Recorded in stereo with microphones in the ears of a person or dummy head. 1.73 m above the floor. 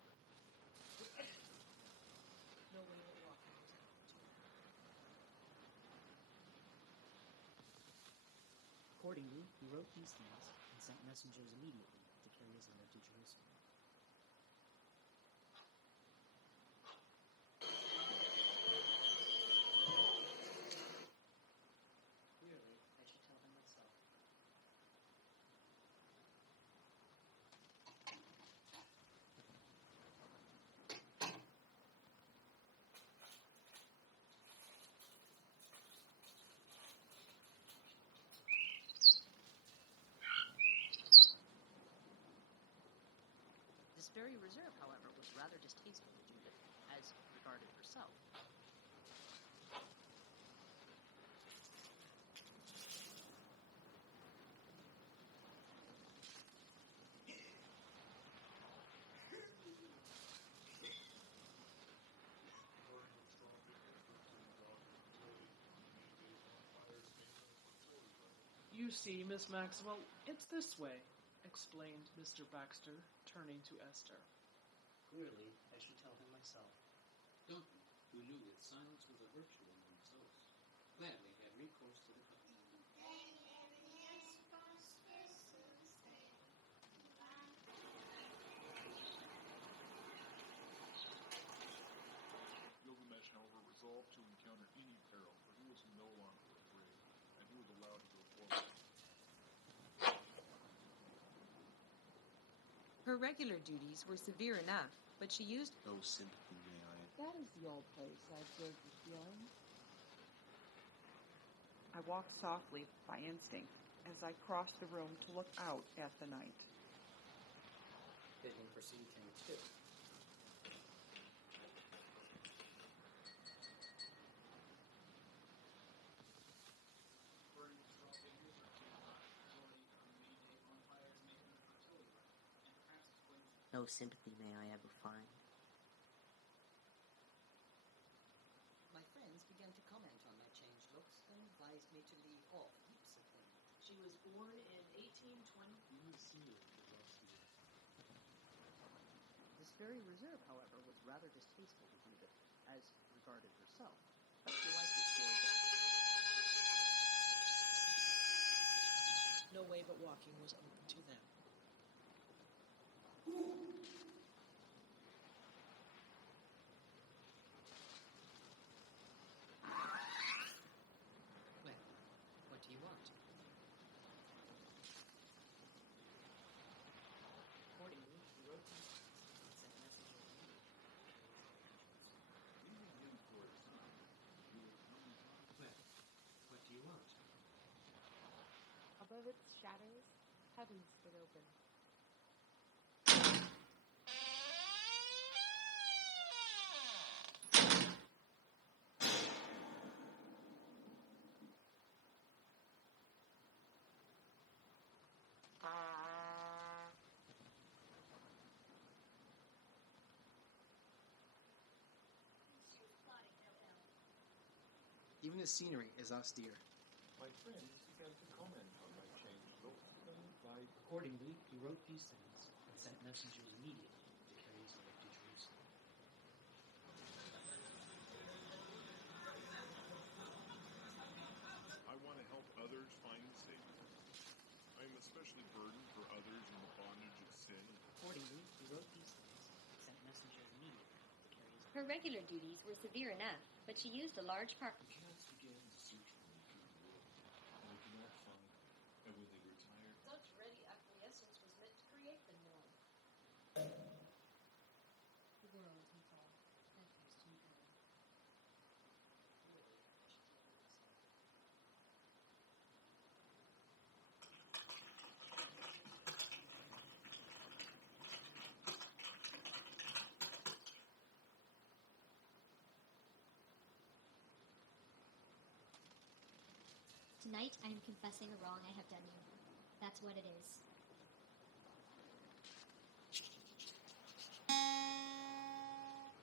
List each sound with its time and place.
1.0 s a sneeze: 45° left (ahead or behind), 0.9 m
2.7 s a woman speaking: 60° right (ahead or behind), 1.7 m
8.9 s a man speaking: 65° right (ahead or behind), 0.7 m
15.5 s a zipper: 75° left (ahead or behind), 6 m
17.6 s an alarm: 45° left (ahead or behind), 1.9 m
22.4 s a man speaking: 55° left (ahead or behind), 2 m
27.9 s a door slam: 25° right (ahead or behind), 4 m
32.9 s cutlery clinking: 10° right (ahead or behind), 4.5 m
38.5 s a bird: 70° right (ahead or behind), 0.9 m
44.0 s a woman speaking: 70° left (ahead or behind), 0.7 m
48.3 s a zipper: centre (ahead or behind), 3 m
51.4 s a crack: 60° left (ahead or behind), 6 m
57.3 s a gasp: 35° left (ahead or behind), 2.0 m
62.7 s a man speaking: 45° left (ahead or behind), 9 m
68.7 s a woman speaking: 5° right (ahead or behind), 1.2 m
75.1 s a man speaking: 20° left (ahead or behind), 4.5 m
77.5 s a man speaking: 55° left (ahead or behind), 8 m
82.4 s singing: 70° right (ahead or behind), 1.5 m
87.7 s a bird: 50° right (ahead or behind), 3 m
92.8 s a man speaking: 25° left (ahead or behind), 1.3 m
98.5 s a zipper: 50° left (ahead or behind), 1.2 m
103.1 s a woman speaking: 70° left (ahead or behind), 0.6 m
105.8 s a man speaking: 55° left (ahead or behind), 1.6 m
107.2 s a woman speaking: 20° left (ahead or behind), 0.8 m
111.9 s a woman speaking: 10° left (ahead or behind), 0.8 m
118.4 s a man speaking: 45° right (ahead or behind), 2.5 m
120.4 s a squeak: 50° left (ahead or behind), 1.4 m
123.2 s a clink: 60° left (ahead or behind), 8 m
127.4 s a man speaking: 30° left (ahead or behind), 7.5 m
133.7 s a man speaking: 60° left (ahead or behind), 0.6 m
138.9 s a man speaking: 55° right (ahead or behind), 1.8 m
143.8 s a woman speaking: 65° left (ahead or behind), 4 m
145.9 s a man speaking: 85° left, 1.2 m
149.6 s a woman speaking: 20° right (ahead or behind), 0.7 m
154.5 s a violin: 90° left, 1.1 m
159.5 s a woman speaking: 50° right (ahead or behind), 0.9 m
163.3 s a shout: 30° right (ahead or behind), 1.2 m
169.6 s a zipper: 65° left (ahead or behind), 1.7 m
171.6 s a man speaking: 60° right (ahead or behind), 1.5 m
177.7 s a man speaking: 10° left (ahead or behind), 2.5 m
182.6 s a man speaking: 80° left, 2 m
185.6 s a man speaking: 55° left (ahead or behind), 7.5 m
189.0 s a woman speaking: 10° right (ahead or behind), 1.2 m
193.1 s a door slam: 55° right (ahead or behind), 0.9 m
199.0 s a gunshot: 70° left (ahead or behind), 4 m
205.6 s a trumpet: 70° right (ahead or behind), 0.6 m
212.5 s a woman speaking: 40° left (ahead or behind), 6.5 m
215.2 s a man speaking: 70° left (ahead or behind), 0.7 m
217.2 s a man speaking: 10° right (ahead or behind), 2.5 m
220.8 s a man speaking: 10° right (ahead or behind), 4 m
226.8 s laughter: 60° left (ahead or behind), 5.5 m
231.9 s a man speaking: 45° left (ahead or behind), 0.7 m
237.9 s a man speaking: 35° left (ahead or behind), 0.9 m
241.7 s a woman speaking: 10° right (ahead or behind), 1.4 m
244.8 s a man speaking: 40° left (ahead or behind), 2.5 m
250.0 s a woman speaking: 15° right (ahead or behind), 4 m
253.6 s a pop: 70° left (ahead or behind), 6.5 m
255.4 s a woman speaking: 50° right (ahead or behind), 2 m
259.4 s a man speaking: 40° left (ahead or behind), 8.5 m
264.2 s typing on a keyboard: 15° left (ahead or behind), 5.5 m
270.6 s a clink: 75° left (ahead or behind), 2.5 m
277.2 s a woman speaking: 60° right (ahead or behind), 0.8 m
283.1 s writing: 55° left (ahead or behind), 1.2 m
284.5 s a guitar: 50° right (ahead or behind), 0.7 m